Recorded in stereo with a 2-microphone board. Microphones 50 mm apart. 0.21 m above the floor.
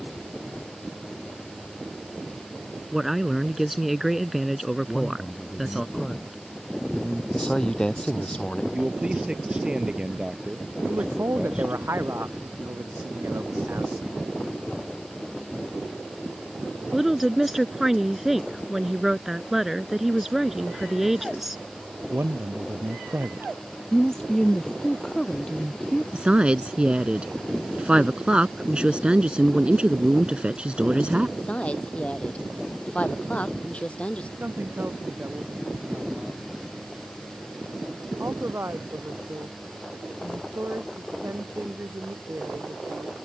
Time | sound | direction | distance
2.9 | a man speaking | 5° right (ahead or behind) | ?
4.9 | a man speaking | 5° left (ahead or behind) | ?
7.3 | a man speaking | 15° left (ahead or behind) | ?
8.7 | a man speaking | 15° right (ahead or behind) | ?
10.8 | a man speaking | 70° right (ahead or behind) | ?
16.9 | a woman speaking | 5° right (ahead or behind) | ?
22.1 | a man speaking | 50° right (ahead or behind) | ?
23.9 | a woman speaking | 10° left (ahead or behind) | ?
26.1 | a woman speaking | 20° right (ahead or behind) | ?
31.4 | a woman speaking | 25° left (ahead or behind) | ?
34.4 | a woman speaking | 50° right (ahead or behind) | ?
38.2 | a woman speaking | 60° right (ahead or behind) | ?